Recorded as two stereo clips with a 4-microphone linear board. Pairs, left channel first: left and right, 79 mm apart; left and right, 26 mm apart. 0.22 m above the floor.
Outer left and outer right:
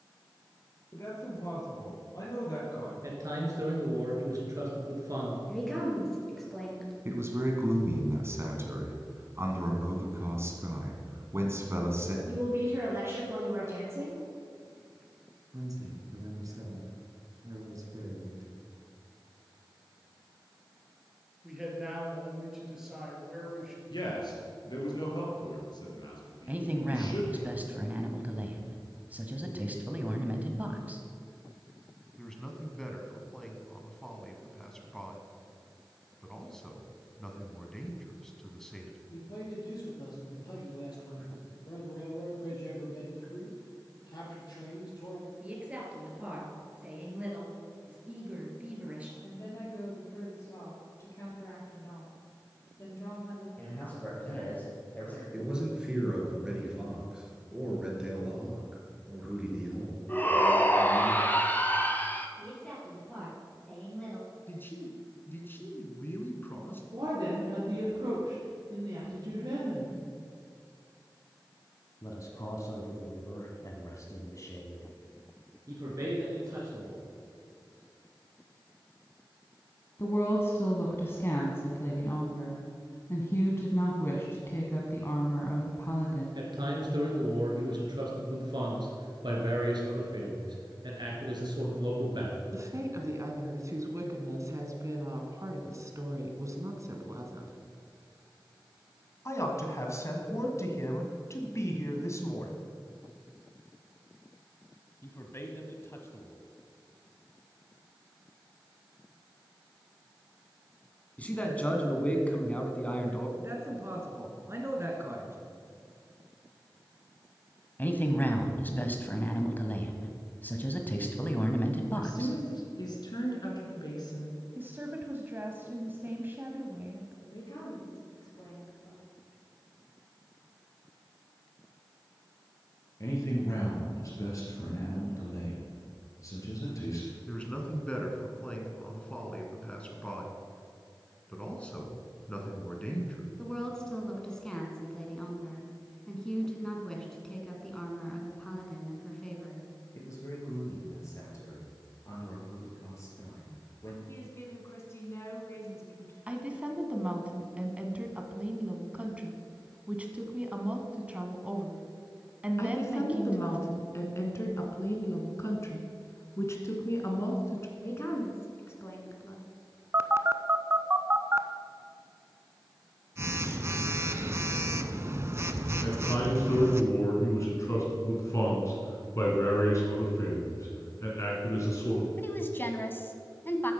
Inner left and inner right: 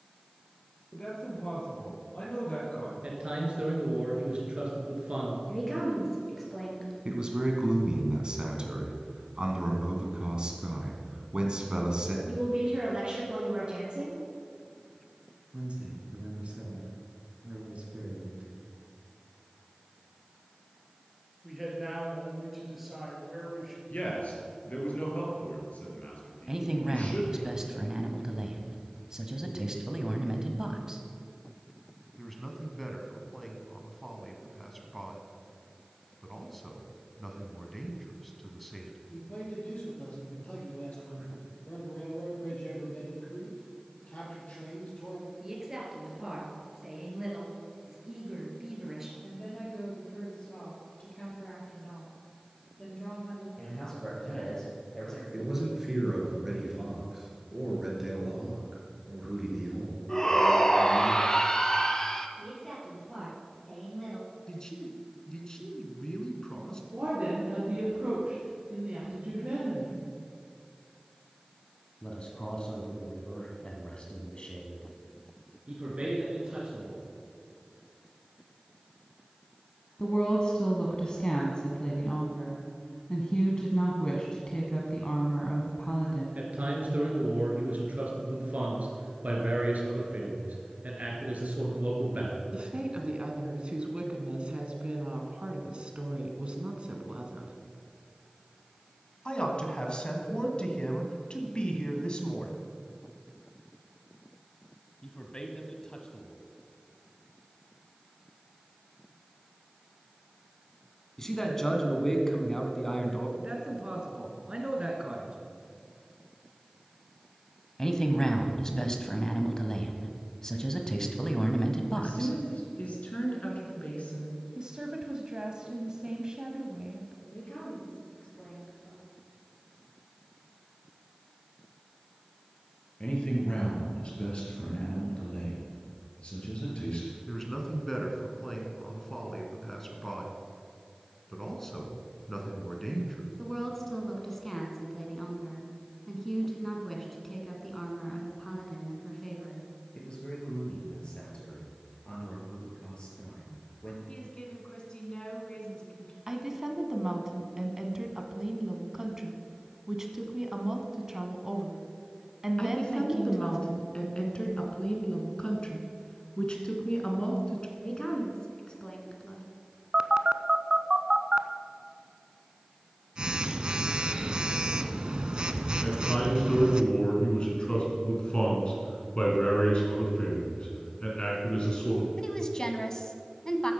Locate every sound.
0.9 s a man speaking: 35° left (ahead or behind), 4.5 m; by 2.9 s 60° left (ahead or behind), 6.5 m
3.0 s a man speaking: 45° right (ahead or behind), 4 m
5.5 s a woman speaking: 5° left (ahead or behind), 4 m
7.0 s a man speaking: 35° right (ahead or behind), 2.5 m
12.2 s a woman speaking: 35° right (ahead or behind), 3 m
15.5 s a man speaking: 50° right (ahead or behind), 3 m
21.4 s a man speaking: 5° right (ahead or behind), 4 m
23.9 s a man speaking: 65° left (ahead or behind), 3.5 m
26.5 s a man speaking: 20° right (ahead or behind), 1.4 m
32.2 s a man speaking: 5° left (ahead or behind), 1.8 m
39.1 s a man speaking: 60° left (ahead or behind), 5.5 m
45.4 s a woman speaking: 15° right (ahead or behind), 4 m
49.2 s a woman speaking: 40° left (ahead or behind), 5 m
53.6 s a man speaking: 20° left (ahead or behind), 5 m
55.3 s a man speaking: 10° right (ahead or behind), 4 m
60.1 s a shout: 25° left (ahead or behind), 1.3 m
62.4 s a woman speaking: 15° left (ahead or behind), 4.5 m
64.5 s a man speaking: 25° left (ahead or behind), 2 m
66.9 s a woman speaking: 55° right (ahead or behind), 4 m
72.0 s a man speaking: 40° left (ahead or behind), 1.4 m
75.7 s a man speaking: 45° right (ahead or behind), 3 m
80.0 s a woman speaking: 35° left (ahead or behind), 1.5 m
86.3 s a man speaking: 70° right (ahead or behind), 3 m
92.5 s a woman speaking: 45° right (ahead or behind), 1.9 m
99.2 s a man speaking: 40° left (ahead or behind), 1.7 m
105.0 s a man speaking: 35° left (ahead or behind), 1.1 m
111.2 s a man speaking: 15° left (ahead or behind), 1.9 m
113.4 s a man speaking: 35° right (ahead or behind), 2.5 m
117.8 s a man speaking: 25° left (ahead or behind), 1.3 m
122.0 s a woman speaking: 60° left (ahead or behind), 3 m
124.5 s a woman speaking: 25° right (ahead or behind), 1.0 m
127.3 s a woman speaking: 55° left (ahead or behind), 4.5 m
133.0 s a man speaking: 45° left (ahead or behind), 4 m
137.3 s a man speaking: 15° left (ahead or behind), 2 m
143.4 s a woman speaking: 10° left (ahead or behind), 2.5 m
149.9 s a man speaking: 40° left (ahead or behind), 4 m
154.1 s a woman speaking: 35° left (ahead or behind), 1.8 m
156.3 s a woman speaking: 15° right (ahead or behind), 1.6 m
162.6 s a woman speaking: 35° left (ahead or behind), 2.0 m
167.8 s a woman speaking: 35° left (ahead or behind), 2 m
169.9 s a phone buzzing: 35° right (ahead or behind), 0.6 m
175.8 s a man speaking: 40° left (ahead or behind), 2.5 m
182.2 s a woman speaking: 25° left (ahead or behind), 1.3 m